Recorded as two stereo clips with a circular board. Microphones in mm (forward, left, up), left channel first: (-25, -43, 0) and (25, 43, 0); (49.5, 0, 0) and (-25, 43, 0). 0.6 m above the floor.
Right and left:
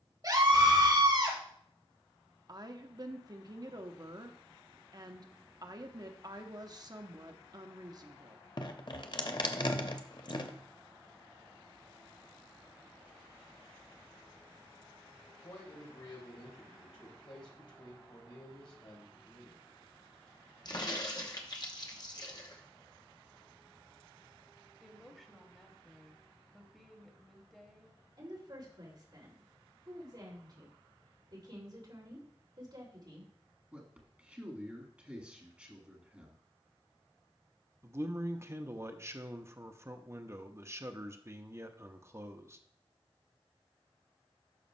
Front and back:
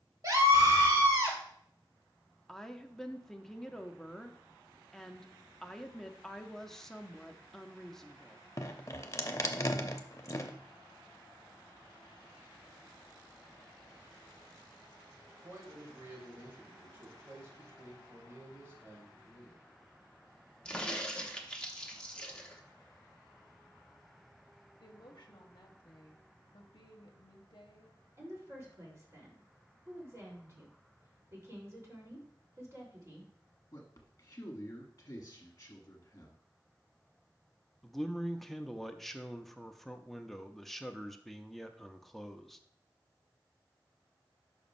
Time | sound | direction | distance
0.2 | a scream | 105° left | 3 m
2.5 | a woman speaking | 55° left | 0.8 m
8.6 | dripping | 80° right | 0.7 m
15.4 | a man speaking | 150° right | 2.5 m
20.6 | a crack | 105° right | 1.1 m
24.8 | a woman speaking | 35° right | 0.9 m
28.2 | a woman speaking | 100° left | 2 m
33.7 | a man speaking | 10° right | 1.3 m
37.8 | a man speaking | 55° left | 0.6 m